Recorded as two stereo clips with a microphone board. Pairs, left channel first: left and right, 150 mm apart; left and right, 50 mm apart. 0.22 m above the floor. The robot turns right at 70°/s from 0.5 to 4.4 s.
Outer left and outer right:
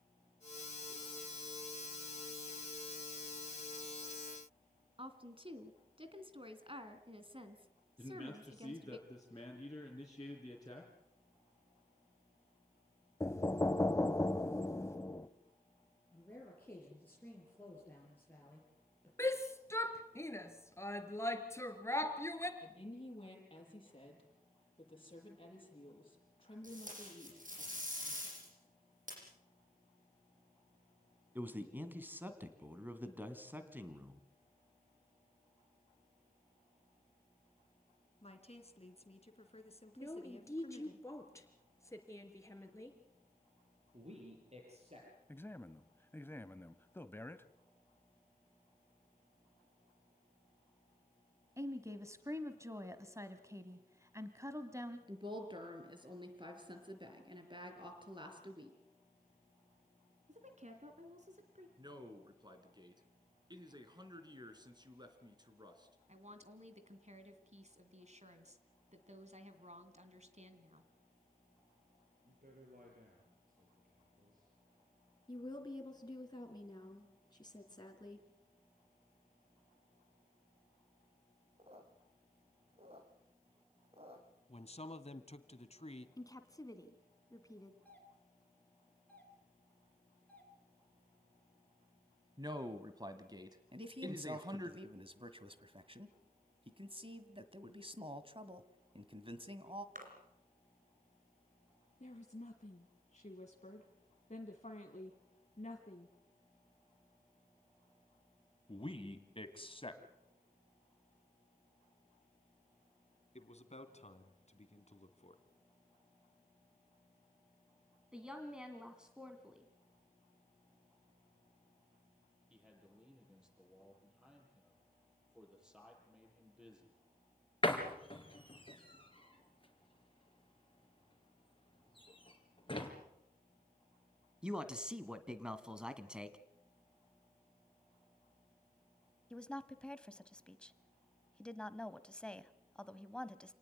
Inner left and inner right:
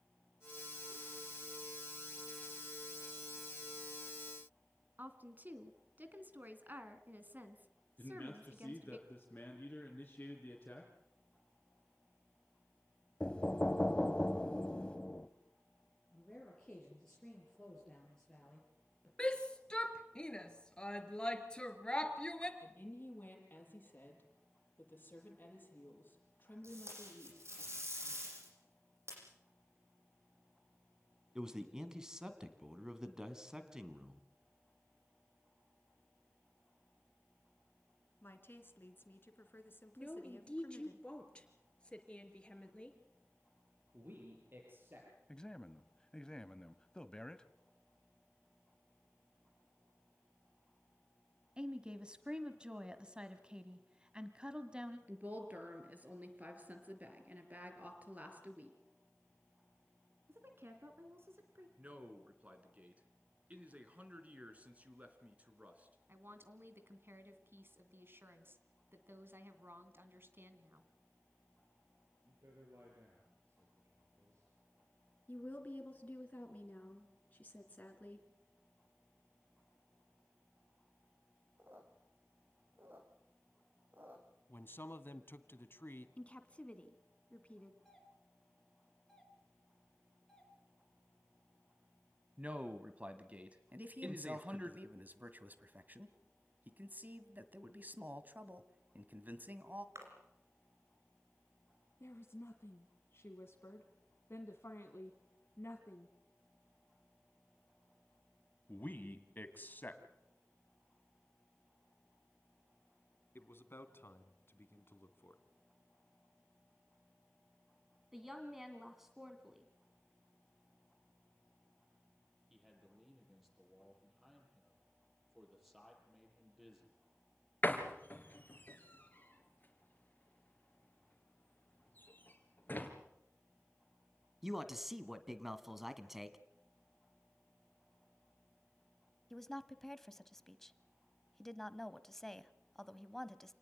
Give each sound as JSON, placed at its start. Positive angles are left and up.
{"t": 5.0, "sound": "a woman speaking", "side_deg": -35, "distance_m": 2.0}
{"t": 8.0, "sound": "a man speaking", "side_deg": 25, "distance_m": 3.5}
{"t": 13.2, "sound": "knocking", "side_deg": 20, "distance_m": 0.7}
{"t": 16.1, "sound": "a man speaking", "side_deg": 10, "distance_m": 6.0}
{"t": 19.2, "sound": "a shout", "side_deg": 20, "distance_m": 3.0}
{"t": 22.6, "sound": "a woman speaking", "side_deg": 35, "distance_m": 7.5}
{"t": 26.6, "sound": "tape being pulled", "side_deg": -60, "distance_m": 10.0}
{"t": 31.4, "sound": "a man speaking", "side_deg": -10, "distance_m": 2.5}
{"t": 38.2, "sound": "a woman speaking", "side_deg": 40, "distance_m": 2.5}
{"t": 40.0, "sound": "a woman speaking", "side_deg": 20, "distance_m": 4.0}
{"t": 43.9, "sound": "a man speaking", "side_deg": -45, "distance_m": 6.5}
{"t": 45.3, "sound": "a man speaking", "side_deg": 15, "distance_m": 1.0}
{"t": 51.6, "sound": "a woman speaking", "side_deg": -20, "distance_m": 1.4}
{"t": 55.1, "sound": "a woman speaking", "side_deg": -30, "distance_m": 4.5}
{"t": 60.3, "sound": "a woman speaking", "side_deg": -50, "distance_m": 2.0}
{"t": 61.8, "sound": "a man speaking", "side_deg": -30, "distance_m": 3.5}
{"t": 66.1, "sound": "a woman speaking", "side_deg": -50, "distance_m": 2.5}
{"t": 72.2, "sound": "a man speaking", "side_deg": -65, "distance_m": 5.0}
{"t": 75.3, "sound": "a woman speaking", "side_deg": 30, "distance_m": 3.0}
{"t": 81.6, "sound": "a squeak", "side_deg": -40, "distance_m": 4.5}
{"t": 84.5, "sound": "a man speaking", "side_deg": 45, "distance_m": 1.3}
{"t": 86.2, "sound": "a woman speaking", "side_deg": 25, "distance_m": 1.8}
{"t": 87.8, "sound": "a doorbell", "side_deg": 10, "distance_m": 4.0}
{"t": 92.4, "sound": "a man speaking", "side_deg": -25, "distance_m": 1.1}
{"t": 93.7, "sound": "a man speaking", "side_deg": -35, "distance_m": 1.6}
{"t": 100.0, "sound": "a splash", "side_deg": -65, "distance_m": 4.0}
{"t": 102.0, "sound": "a woman speaking", "side_deg": 50, "distance_m": 1.7}
{"t": 108.7, "sound": "a man speaking", "side_deg": 35, "distance_m": 1.9}
{"t": 113.3, "sound": "a man speaking", "side_deg": 45, "distance_m": 2.5}
{"t": 118.1, "sound": "a woman speaking", "side_deg": -5, "distance_m": 1.7}
{"t": 122.5, "sound": "a man speaking", "side_deg": -5, "distance_m": 7.5}
{"t": 127.6, "sound": "a door slam", "side_deg": 35, "distance_m": 3.0}
{"t": 134.4, "sound": "a man speaking", "side_deg": -5, "distance_m": 1.5}
{"t": 139.3, "sound": "a woman speaking", "side_deg": 5, "distance_m": 1.0}